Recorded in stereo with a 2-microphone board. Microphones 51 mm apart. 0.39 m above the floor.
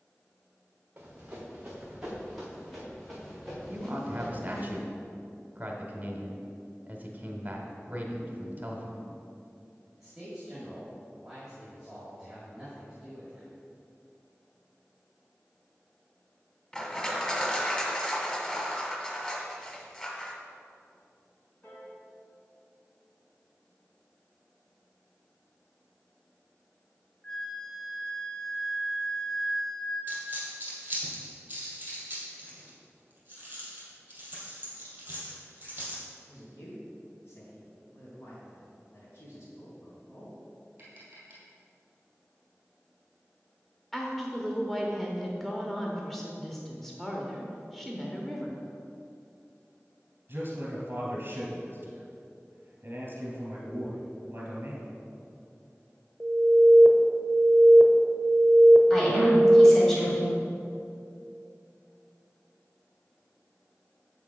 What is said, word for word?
"You ought to have a statue," cried the Canadian, as he came back radiant from the telephone. The States General wisely resolved to have nothing to do with him. "Who's it you?" said he, with a quiet laugh that accuses both of both. After the little white hen had gone on for some distance farther, she met a river. "Just like a father should visit her, and ask him for my boy, like a man." "I am," he said gently.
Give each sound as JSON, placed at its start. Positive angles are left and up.
{"t": 1.0, "sound": "running footsteps", "side_deg": -20, "distance_m": 2.5}
{"t": 3.7, "sound": "a man speaking", "side_deg": -30, "distance_m": 1.1}
{"t": 10.0, "sound": "a man speaking", "side_deg": 0, "distance_m": 2.0}
{"t": 16.7, "sound": "crushing", "side_deg": 15, "distance_m": 1.4}
{"t": 21.6, "sound": "a piano", "side_deg": 40, "distance_m": 2.5}
{"t": 27.2, "sound": "a flute", "side_deg": 15, "distance_m": 0.6}
{"t": 30.1, "sound": "a dropped coin", "side_deg": -30, "distance_m": 2.5}
{"t": 36.3, "sound": "a man speaking", "side_deg": 55, "distance_m": 3.0}
{"t": 40.8, "sound": "tapping", "side_deg": -35, "distance_m": 2.5}
{"t": 43.9, "sound": "a woman speaking", "side_deg": 5, "distance_m": 0.8}
{"t": 50.3, "sound": "a man speaking", "side_deg": -45, "distance_m": 2.5}
{"t": 56.2, "sound": "an alarm", "side_deg": -50, "distance_m": 0.7}
{"t": 58.9, "sound": "a woman speaking", "side_deg": 10, "distance_m": 2.5}